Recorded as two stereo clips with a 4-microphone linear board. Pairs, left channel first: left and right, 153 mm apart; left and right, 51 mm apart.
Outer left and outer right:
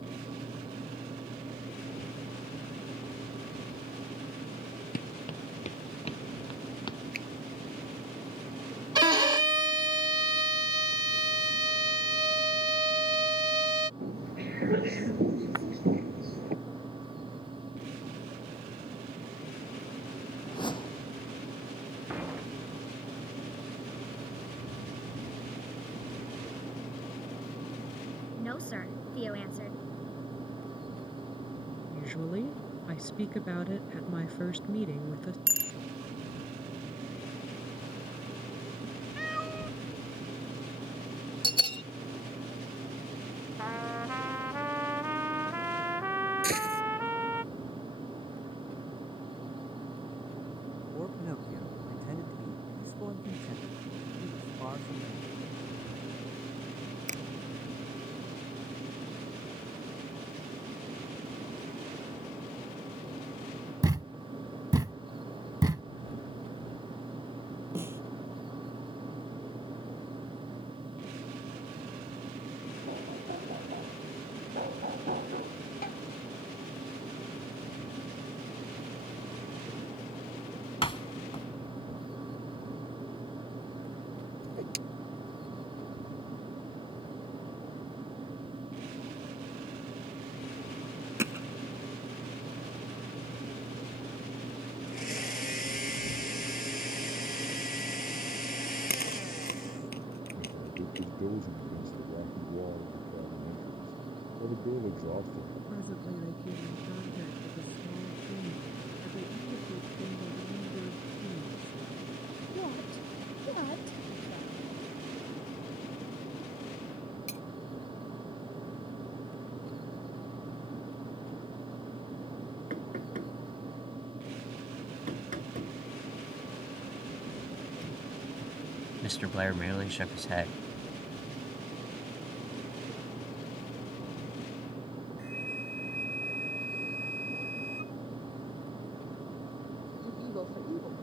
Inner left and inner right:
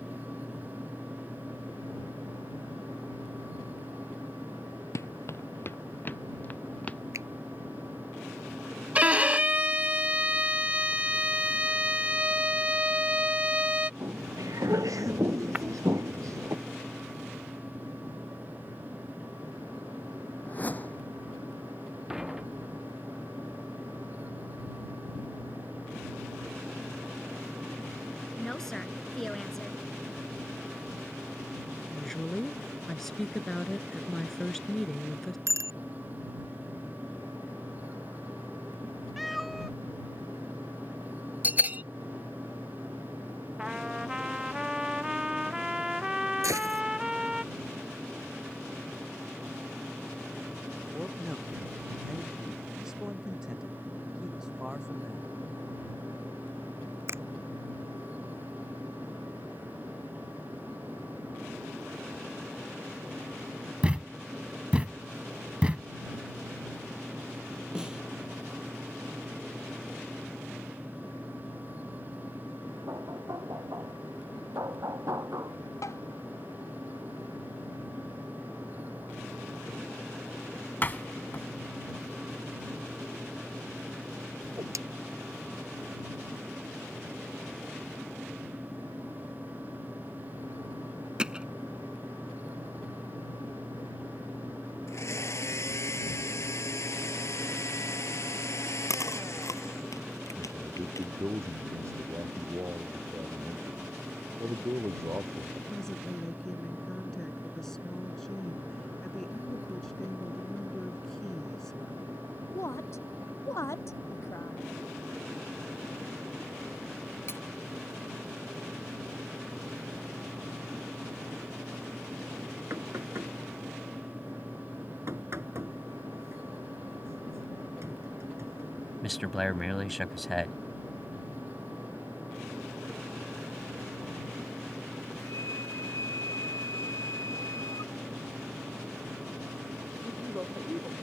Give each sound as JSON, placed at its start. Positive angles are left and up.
{"t": 5.0, "sound": "running footsteps", "side_deg": 60}
{"t": 7.1, "sound": "a finger snap", "side_deg": -65}
{"t": 8.9, "sound": "a violin", "side_deg": -25}
{"t": 14.0, "sound": "footsteps", "side_deg": -90}
{"t": 15.6, "sound": "breaking glass", "side_deg": -25}
{"t": 20.4, "sound": "a whoosh", "side_deg": 30}
{"t": 22.1, "sound": "dishes clattering", "side_deg": -10}
{"t": 28.4, "sound": "a woman speaking", "side_deg": 10}
{"t": 31.9, "sound": "a woman speaking", "side_deg": 5}
{"t": 35.5, "sound": "a bicycle bell", "side_deg": -65}
{"t": 39.2, "sound": "a cat meowing", "side_deg": -5}
{"t": 41.4, "sound": "a bell", "side_deg": -30}
{"t": 43.6, "sound": "a trumpet", "side_deg": -15}
{"t": 46.4, "sound": "a gunshot", "side_deg": -70}
{"t": 50.9, "sound": "a man speaking", "side_deg": -10}
{"t": 57.1, "sound": "a finger snap", "side_deg": -45}
{"t": 63.8, "sound": "a thud", "side_deg": -20}
{"t": 67.8, "sound": "a snare drum", "side_deg": -15}
{"t": 72.9, "sound": "knocking", "side_deg": -70}
{"t": 75.8, "sound": "tapping", "side_deg": 65}
{"t": 80.8, "sound": "a door slam", "side_deg": 35}
{"t": 84.4, "sound": "a whoosh", "side_deg": -75}
{"t": 91.2, "sound": "hammering", "side_deg": -15}
{"t": 94.9, "sound": "a blender", "side_deg": 65}
{"t": 98.9, "sound": "chewing", "side_deg": 75}
{"t": 100.4, "sound": "a man speaking", "side_deg": -60}
{"t": 105.7, "sound": "a woman speaking", "side_deg": 10}
{"t": 112.5, "sound": "a woman speaking", "side_deg": 55}
{"t": 117.3, "sound": "cutlery clinking", "side_deg": 45}
{"t": 122.7, "sound": "knocking", "side_deg": -55}
{"t": 129.0, "sound": "a man speaking", "side_deg": 0}
{"t": 135.2, "sound": "a flute", "side_deg": 85}
{"t": 140.0, "sound": "a woman speaking", "side_deg": -30}